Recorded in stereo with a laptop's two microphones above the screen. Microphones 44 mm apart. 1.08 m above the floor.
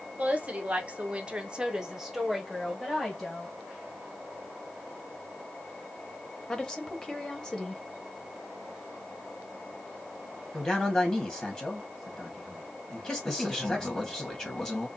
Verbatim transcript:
Felicity likes the winter, and so does the Story Girl, but I don't. Out of simple curiosity. Go down on thy knees, Sancho, said Don Quixote, and kiss the feet of his excellency. The legislature was an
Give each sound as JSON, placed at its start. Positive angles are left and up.
{"t": 0.2, "sound": "a woman speaking", "side_deg": -30, "distance_m": 1.0}
{"t": 6.5, "sound": "a woman speaking", "side_deg": 15, "distance_m": 1.1}
{"t": 10.5, "sound": "a man speaking", "side_deg": 20, "distance_m": 1.5}
{"t": 13.2, "sound": "a man speaking", "side_deg": 20, "distance_m": 1.6}